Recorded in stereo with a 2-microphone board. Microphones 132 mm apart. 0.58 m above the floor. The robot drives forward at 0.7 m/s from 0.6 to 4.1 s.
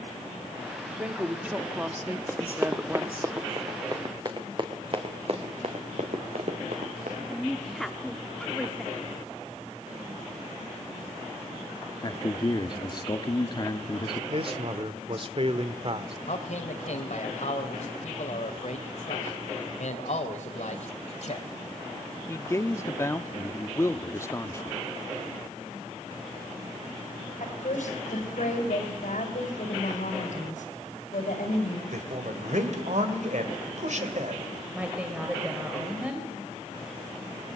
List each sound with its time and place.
0.9 s a woman speaking: 10° right (ahead or behind), 1.4 m
2.3 s running footsteps: 15° right (ahead or behind), 1.9 m; by 7.2 s 70° right (ahead or behind), 3.5 m
7.3 s a woman speaking: 5° left (ahead or behind), 1.1 m
12.0 s a man speaking: 35° left (ahead or behind), 0.9 m
14.3 s a man speaking: 45° right (ahead or behind), 1.4 m
16.3 s a man speaking: 60° left (ahead or behind), 3 m
22.3 s a man speaking: 20° left (ahead or behind), 0.9 m
27.4 s a woman speaking: 70° left (ahead or behind), 4.5 m
31.9 s a man speaking: 65° right (ahead or behind), 3 m
34.7 s a woman speaking: 10° right (ahead or behind), 3 m